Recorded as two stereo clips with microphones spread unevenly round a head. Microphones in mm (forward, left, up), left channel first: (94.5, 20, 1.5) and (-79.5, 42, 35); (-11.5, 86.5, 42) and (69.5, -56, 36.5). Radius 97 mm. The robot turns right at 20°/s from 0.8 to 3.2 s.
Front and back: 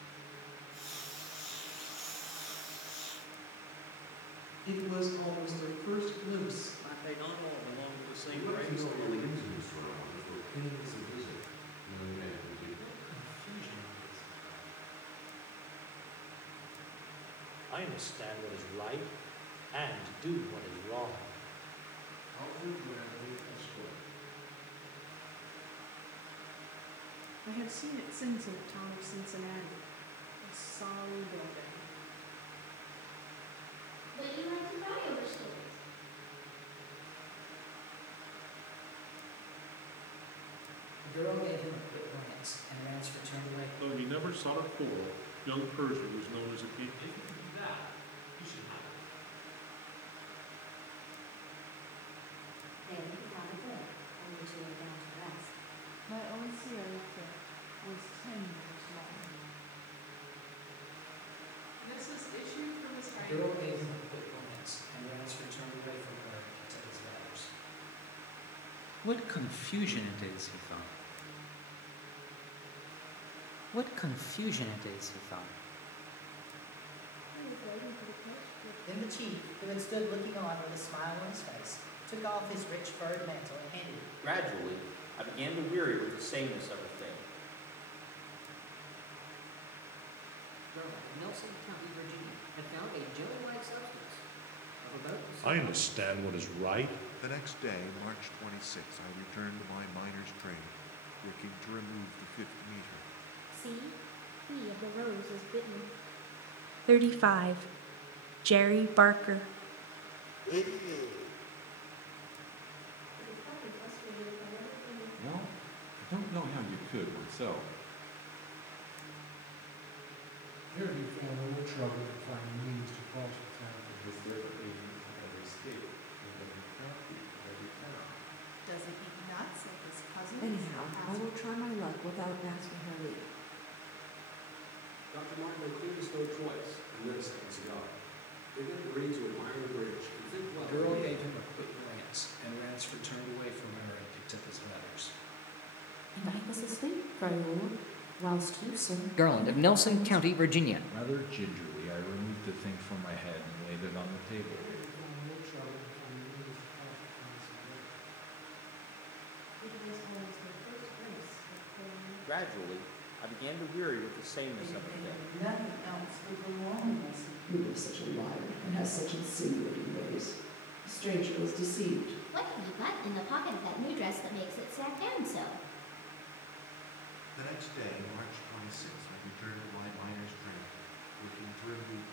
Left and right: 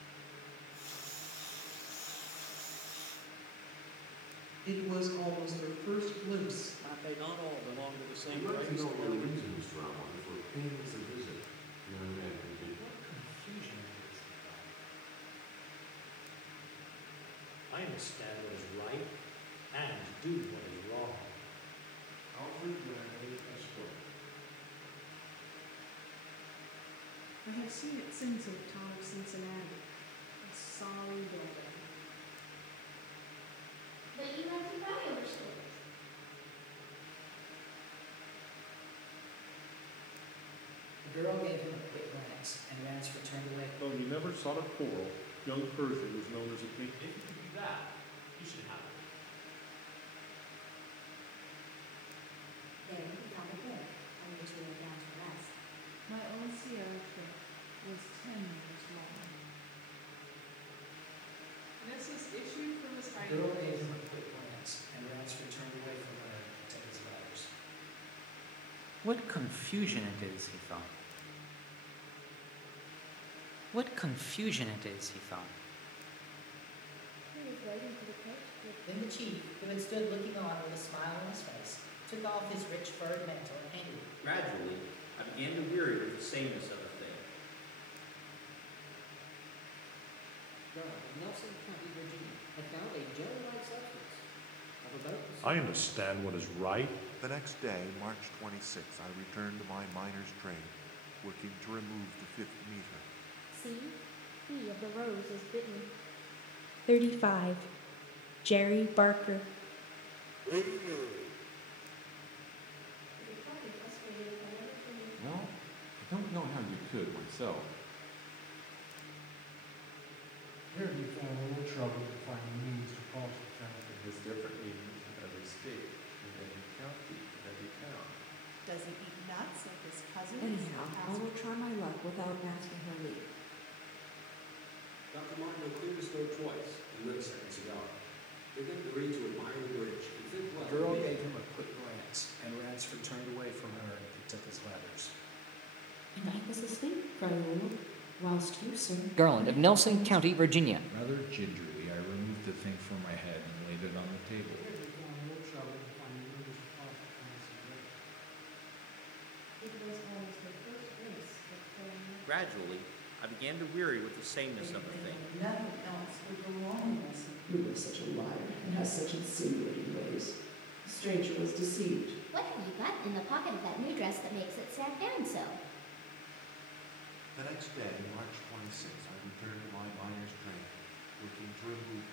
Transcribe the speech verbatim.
It was almost their first glimpse. But they not all belong to the same race. What confusion is this? I understand what is right and do what is wrong. I have seen it since in the town of Cincinnati, a sorry building. But you like to buy over stores. The girl gave him a quick glance, and Ransford turned away. Though he never saw a quarrel, young Pershing was known as a king. If you can do that, you should have it. Then he got a bed, on which we were down to rest. My own Sierra trip was ten years long. This is issued from the Sky. The girl gave him a quick glance, and Ransford turned away from her and took his letters. What confusion it is, he thought. What confusion it is, he thought. He was waiting for the coach. Then the chief, who had stood looking on with a smile on his face, took off his rich furred mantle and handed it. Gradually, I began to weary with the sameness of the thing. Nelson County, Virginia, had found a jelly-like substance. I understand what is right. The next day, March twenty-sixth, I returned to my miner's trade, working to remove the fifth meter. See, three of the rose is bitten. Thirty-five. Jerry Barker. Well, I don't know how you could myself. Here we found a little trouble to find the means to cross the fact that there's different meanings in every state, in every county, in every town. Does it eat nuts like his cousin? Anyhow, I will try my luck without asking her leave. Doctor Martin included his vote twice, and then a second cigar. They then agreed to a minor bridge. The girl gave him a quick glance, and Ransford turned away from her and picked up his letters. And I was asleep, Raoul. Whilst you, sir. Garland of Nelson County, Virginia. Rather gingerly, I removed the thing from my head and laid it on the table. Gradually, I began to weary with the sameness of the thing. Nothing else would go wrong unless he was such a liar and has such insinuating ways. The stranger was deceived. What have you got in the pocket of that new dress that makes it sag down so? The next day, March twenty-sixth, I returned to my miner's trade, working to remove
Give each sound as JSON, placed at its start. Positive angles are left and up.
{"t": 4.7, "sound": "a woman speaking", "azimuth_deg": -25, "distance_m": 4.0}
{"t": 6.8, "sound": "a man speaking", "azimuth_deg": -5, "distance_m": 1.4}
{"t": 8.3, "sound": "a man speaking", "azimuth_deg": 20, "distance_m": 3.0}
{"t": 12.8, "sound": "a man speaking", "azimuth_deg": -15, "distance_m": 3.0}
{"t": 17.7, "sound": "a man speaking", "azimuth_deg": 85, "distance_m": 2.5}
{"t": 22.3, "sound": "a man speaking", "azimuth_deg": -115, "distance_m": 6.0}
{"t": 27.4, "sound": "a woman speaking", "azimuth_deg": 135, "distance_m": 1.2}
{"t": 34.1, "sound": "a woman speaking", "azimuth_deg": -115, "distance_m": 5.5}
{"t": 41.0, "sound": "a man speaking", "azimuth_deg": -35, "distance_m": 3.5}
{"t": 43.8, "sound": "a man speaking", "azimuth_deg": -165, "distance_m": 1.2}
{"t": 47.0, "sound": "a man speaking", "azimuth_deg": -25, "distance_m": 4.5}
{"t": 52.8, "sound": "a woman speaking", "azimuth_deg": -90, "distance_m": 3.0}
{"t": 56.1, "sound": "a woman speaking", "azimuth_deg": -85, "distance_m": 0.9}
{"t": 61.8, "sound": "a woman speaking", "azimuth_deg": -5, "distance_m": 3.0}
{"t": 63.2, "sound": "a man speaking", "azimuth_deg": -60, "distance_m": 3.5}
{"t": 69.0, "sound": "a man speaking", "azimuth_deg": 15, "distance_m": 1.1}
{"t": 73.7, "sound": "a man speaking", "azimuth_deg": 25, "distance_m": 0.8}
{"t": 77.3, "sound": "a woman speaking", "azimuth_deg": -20, "distance_m": 1.1}
{"t": 78.9, "sound": "a man speaking", "azimuth_deg": 65, "distance_m": 2.5}
{"t": 84.2, "sound": "a man speaking", "azimuth_deg": 90, "distance_m": 2.0}
{"t": 90.7, "sound": "a man speaking", "azimuth_deg": 180, "distance_m": 1.3}
{"t": 95.4, "sound": "a man speaking", "azimuth_deg": -140, "distance_m": 0.8}
{"t": 97.2, "sound": "a man speaking", "azimuth_deg": 15, "distance_m": 0.7}
{"t": 103.5, "sound": "a woman speaking", "azimuth_deg": -135, "distance_m": 0.8}
{"t": 106.9, "sound": "a woman speaking", "azimuth_deg": 175, "distance_m": 0.5}
{"t": 110.5, "sound": "a blender", "azimuth_deg": 15, "distance_m": 0.7}
{"t": 113.2, "sound": "a woman speaking", "azimuth_deg": -95, "distance_m": 4.5}
{"t": 115.2, "sound": "a man speaking", "azimuth_deg": -125, "distance_m": 1.1}
{"t": 120.7, "sound": "a man speaking", "azimuth_deg": -140, "distance_m": 2.5}
{"t": 123.9, "sound": "a man speaking", "azimuth_deg": 30, "distance_m": 1.8}
{"t": 128.7, "sound": "a woman speaking", "azimuth_deg": -25, "distance_m": 1.6}
{"t": 130.4, "sound": "a woman speaking", "azimuth_deg": 60, "distance_m": 1.3}
{"t": 135.1, "sound": "a man speaking", "azimuth_deg": -115, "distance_m": 3.5}
{"t": 140.6, "sound": "a man speaking", "azimuth_deg": 10, "distance_m": 1.8}
{"t": 146.2, "sound": "a woman speaking", "azimuth_deg": 70, "distance_m": 1.6}
{"t": 149.2, "sound": "a man speaking", "azimuth_deg": -15, "distance_m": 0.6}
{"t": 150.9, "sound": "a man speaking", "azimuth_deg": -90, "distance_m": 1.0}
{"t": 154.6, "sound": "a man speaking", "azimuth_deg": -135, "distance_m": 2.5}
{"t": 159.6, "sound": "a woman speaking", "azimuth_deg": -20, "distance_m": 3.0}
{"t": 162.3, "sound": "a man speaking", "azimuth_deg": -75, "distance_m": 0.6}
{"t": 164.6, "sound": "a woman speaking", "azimuth_deg": -105, "distance_m": 6.0}
{"t": 167.5, "sound": "a woman speaking", "azimuth_deg": -80, "distance_m": 5.5}
{"t": 172.3, "sound": "a woman speaking", "azimuth_deg": -25, "distance_m": 1.3}
{"t": 177.3, "sound": "a man speaking", "azimuth_deg": -5, "distance_m": 2.0}